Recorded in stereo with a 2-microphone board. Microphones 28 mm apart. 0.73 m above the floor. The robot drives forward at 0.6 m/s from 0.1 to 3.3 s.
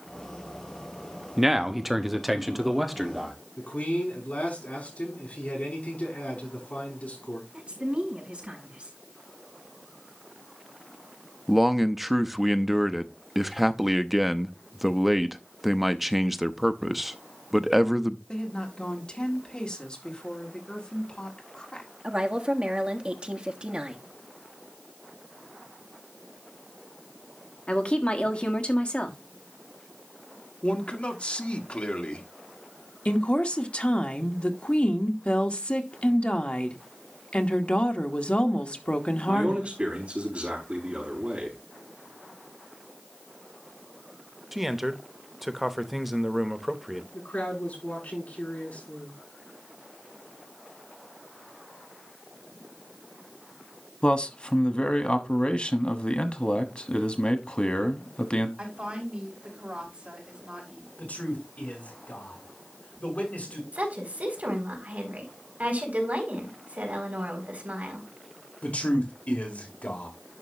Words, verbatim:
Now he turned his attention to the western die. The queen at last asked him if he had anything to add to the fine discourse. That's the meaning of his kindness. Long in truth we endured it, if happily again, though late, they might change their purpose. But ever the... They had not gone ten paces before the earthen pot cracked. Arrival from Maryland, eighteen fifty-nine. I will keep my ill humor to myself. One could not see clearly. In course of time, the queen fell sick and died, and her daughter was almost broken-hearted. My own experience is exactly the other way. She entered, took off her things in the room appropriate. The crowd was watching curiously. Thus, from the very operation of the intellect, it is made clear that the... I find meat, the karatza, is not evil. The truth is God. The witness to... Such a sister-in-law, Henry. I should delight in, said Eleanor with a smile. The truth is God.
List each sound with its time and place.
1.4 s a man speaking: 10° right (ahead or behind), 0.9 m; by 3.4 s 5° right (ahead or behind), 1.8 m
3.6 s a man speaking: 55° left (ahead or behind), 6 m
7.5 s a woman speaking: 50° right (ahead or behind), 5.5 m
11.5 s a man speaking: 10° right (ahead or behind), 0.6 m
18.3 s a woman speaking: 35° left (ahead or behind), 2 m
22.0 s a woman speaking: 40° right (ahead or behind), 1.2 m
27.7 s a woman speaking: 45° left (ahead or behind), 1.6 m
30.6 s a man speaking: 45° left (ahead or behind), 1.4 m
33.0 s a woman speaking: 45° left (ahead or behind), 1.1 m
39.3 s a man speaking: 50° right (ahead or behind), 5 m
44.5 s a man speaking: 5° right (ahead or behind), 0.8 m
47.1 s a woman speaking: 60° left (ahead or behind), 6.5 m
54.0 s a man speaking: 40° left (ahead or behind), 1.2 m
58.6 s a woman speaking: 45° right (ahead or behind), 5.5 m
61.0 s a man speaking: 55° left (ahead or behind), 7.5 m
63.7 s a woman speaking: 70° right (ahead or behind), 3.5 m
68.6 s a man speaking: 60° left (ahead or behind), 2 m